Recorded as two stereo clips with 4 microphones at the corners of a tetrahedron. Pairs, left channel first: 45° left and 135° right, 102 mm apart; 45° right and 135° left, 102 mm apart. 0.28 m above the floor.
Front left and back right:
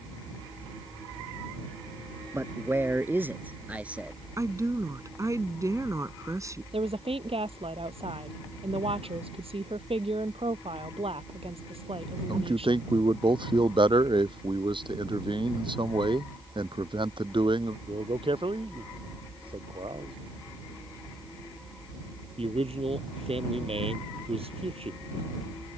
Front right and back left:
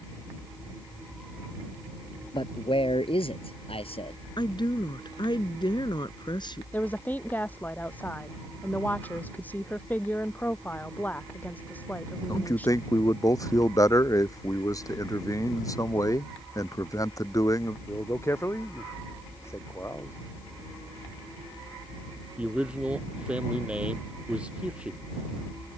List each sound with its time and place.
2.3 s a man speaking: 75° right; by 4.2 s 55° right
4.4 s a woman speaking: 80° right
6.7 s a woman speaking: 120° right
12.3 s a man speaking: 100° right
17.9 s a man speaking: 110° right
22.4 s a man speaking: 145° right